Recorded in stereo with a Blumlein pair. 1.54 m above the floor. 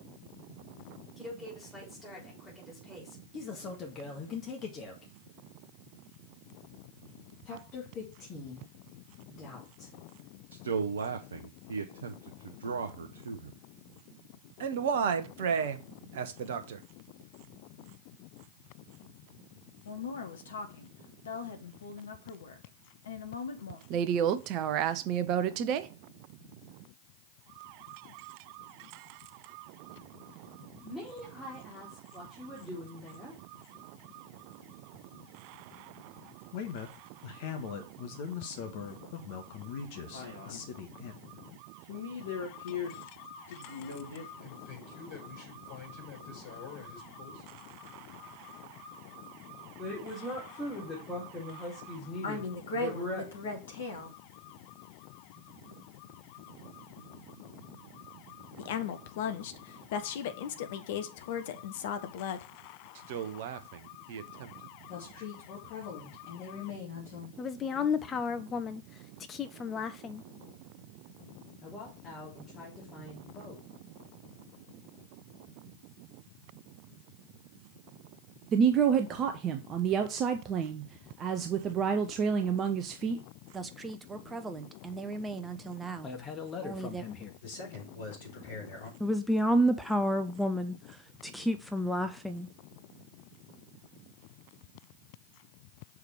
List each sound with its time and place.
1.2 s a woman speaking: 5° left, 4 m
3.3 s a man speaking: 30° left, 1.9 m
7.5 s a woman speaking: 35° left, 3 m
10.5 s a man speaking: 65° right, 0.7 m
14.6 s a man speaking: 55° right, 0.8 m
19.9 s a woman speaking: 70° left, 1.2 m
23.9 s a woman speaking: 40° right, 0.7 m
30.8 s a woman speaking: 10° left, 3.5 m
36.5 s a man speaking: 50° left, 1.3 m
40.1 s a man speaking: 65° left, 1.8 m
44.4 s a man speaking: 50° left, 5.5 m
49.8 s a woman speaking: 15° left, 3.5 m
52.2 s a woman speaking: 65° left, 2.5 m
58.6 s a woman speaking: 55° left, 0.9 m
63.0 s a man speaking: 50° right, 0.8 m
64.9 s a woman speaking: 45° left, 3 m
67.4 s a woman speaking: 25° left, 0.7 m
71.6 s a woman speaking: 25° left, 3.5 m
78.5 s a woman speaking: 30° right, 0.6 m
83.5 s a woman speaking: 15° right, 0.9 m
86.0 s a man speaking: 25° left, 1.6 m
87.4 s a man speaking: 55° left, 4 m
89.0 s a woman speaking: straight ahead, 0.6 m